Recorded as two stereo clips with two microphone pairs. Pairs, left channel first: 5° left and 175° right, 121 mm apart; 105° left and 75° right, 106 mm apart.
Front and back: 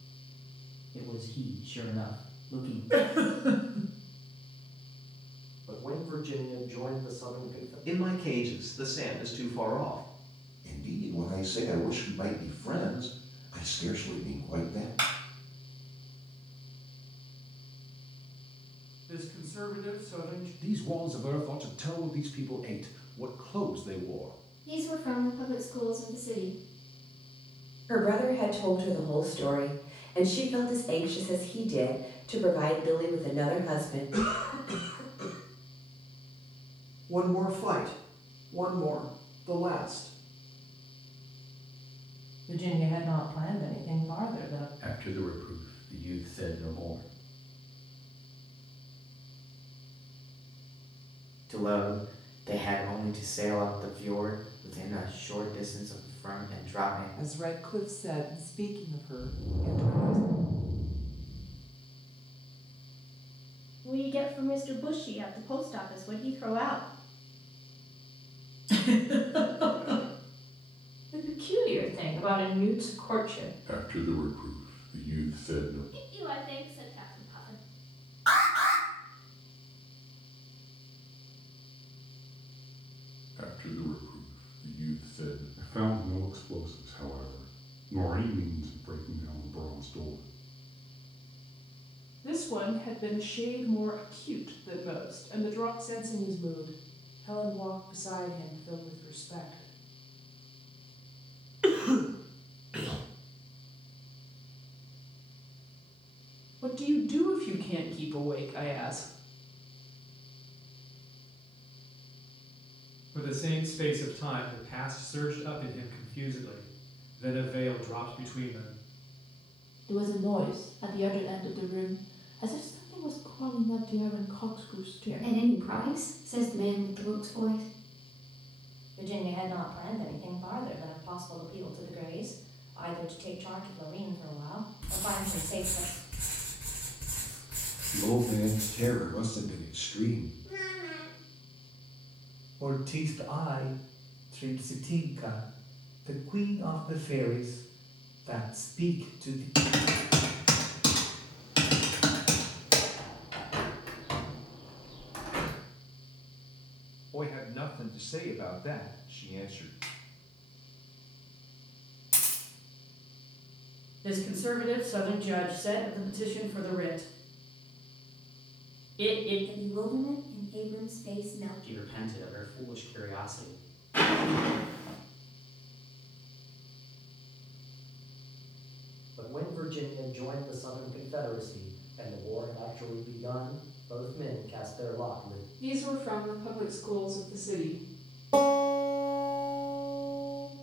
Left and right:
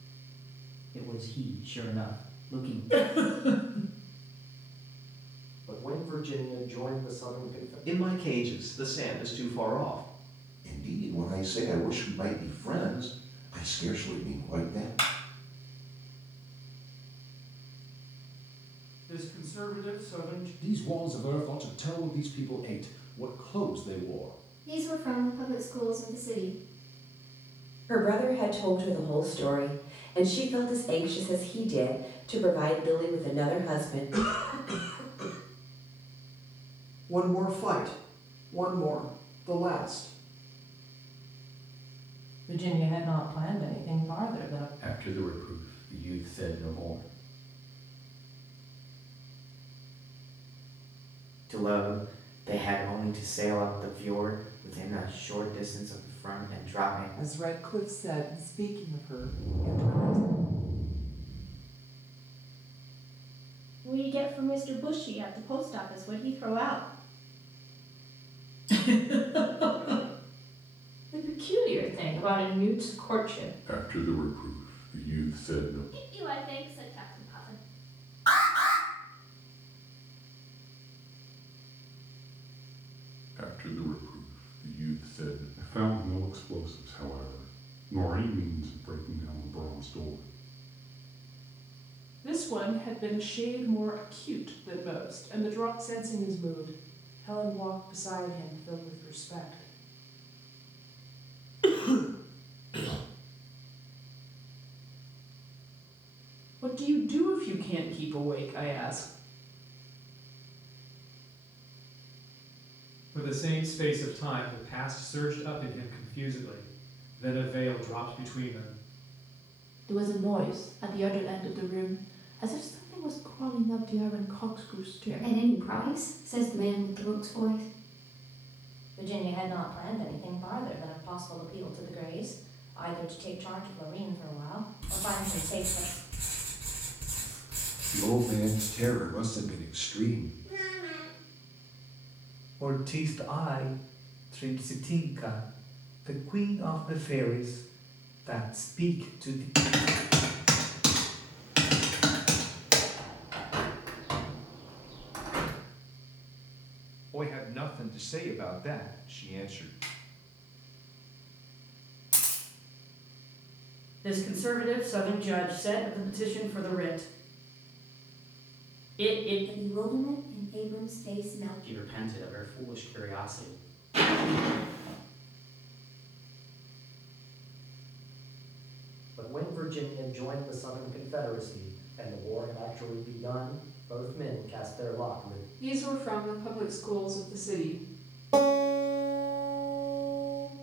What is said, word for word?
It was he, sure enough, looking... But when Virginia joined the Southern Confederation... In my cages, the sand is too far off. Indeed, when I say I wish we might be friends, I scarcely mean quite that. This conservative Southern... These walls of earth ought to tell what these people ate, what clothes they wore. These were from the public schools of the city. Her brother had told her the whole story, and she felt as anxious as he did to provide Billy with another husband. One more fight. One more. The last. Virginia had not planned anything farther than... A... After the reproof, the youth said no more. To love, they had only to sail up the fjord within a short distance of the front and drop in. As Redcliffe said, speaking of her, what do you get from Mister Bushy at the post office? What did he throw out? The peculiar thing about a newt's courtship. After the reproof, the youth said no. You, I think, said Captain Puffin. After the reproof, the youth said, I found no explosives, however, nor any means of breaking down the bronze door. This one had been a shade more acute than most, and the drop sensing his mood, Helen walked beside him, filled with respect. What do you do if you can't keep awake, I asked. For the same space of time, the past surged up in him confusedly. Then a veil dropped between them. There was a noise at the other end of the room, as if something was crawling up the iron corkscrew stair. At any price, says the man with the rook's voice. Virginia had not planned anything farther than a possible appeal to the Greys, either to take charge of Lorraine for a while, or find some safe place. The old man's terror must have been extreme. Or taste I, Trinsitinka, the queen of the fairies, that speak to the... I have nothing to say about that, she answered. This conservative Southern judge said of the petition for the writ, It, it... The bewilderment in Abram's face melted. She repented of her foolish curiosity. But when Virginia joined the Southern Confederacy and the war had actually begun, both men cast their lot with. These were from the public schools of the city.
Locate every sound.
0.9 s a man speaking: 40° left, 0.7 m
2.9 s a giggle: 120° left, 0.6 m
5.7 s a man speaking: 125° left, 1.3 m
7.8 s a man speaking: 75° left, 1.7 m
10.6 s a man speaking: 45° right, 0.9 m
15.0 s a clap: 135° left, 1.1 m
19.1 s a woman speaking: 120° left, 0.9 m
20.6 s a man speaking: 110° left, 0.6 m
24.7 s a woman speaking: 20° right, 1.5 m
27.9 s a woman speaking: 75° left, 1.4 m
34.1 s a cough: 15° left, 1.1 m
37.1 s a woman speaking: 165° right, 0.8 m
42.5 s a woman speaking: 40° left, 0.7 m
44.8 s a man speaking: 130° left, 1.4 m
51.5 s a man speaking: 90° right, 0.8 m
57.2 s a woman speaking: 90° left, 0.7 m
59.2 s a whoosh: 135° left, 1.0 m
63.9 s a woman speaking: 75° right, 0.5 m
68.7 s a giggle: 100° left, 1.4 m
71.1 s a woman speaking: 75° left, 1.4 m
73.7 s a man speaking: 145° left, 0.9 m
75.9 s a woman speaking: 175° left, 1.1 m
78.3 s an alarm: 90° left, 1.7 m
83.4 s a man speaking: 30° left, 0.6 m
85.6 s a man speaking: 125° right, 0.7 m
92.2 s a woman speaking: 20° left, 0.7 m
95.8 s a woman speaking: 50° left, 1.0 m
101.6 s a cough: 110° left, 0.5 m
106.6 s a woman speaking: 80° right, 0.9 m
113.1 s a man speaking: 70° left, 1.0 m
119.9 s a woman speaking: 10° left, 0.5 m
125.2 s a woman speaking: 160° left, 1.3 m
129.0 s a woman speaking: 150° left, 1.3 m
134.8 s writing: 100° right, 0.9 m
137.9 s a man speaking: 10° left, 0.7 m
140.4 s a child speaking: 55° right, 0.7 m
142.6 s a man speaking: 175° right, 0.9 m
149.6 s typing on a keyboard: straight ahead, 0.7 m
153.0 s a bird: 25° right, 1.0 m
157.1 s a man speaking: 15° left, 0.6 m
159.8 s a snare drum: 105° left, 0.5 m
162.1 s a camera shutter: 70° left, 1.7 m
164.0 s a woman speaking: 150° right, 1.0 m
169.4 s a woman speaking: 155° left, 1.7 m
171.6 s a man speaking: 5° right, 1.2 m
173.9 s a zipper: 75° right, 0.6 m
179.2 s a man speaking: 135° right, 1.0 m
185.6 s a woman speaking: straight behind, 0.9 m
188.3 s a guitar: 120° right, 1.1 m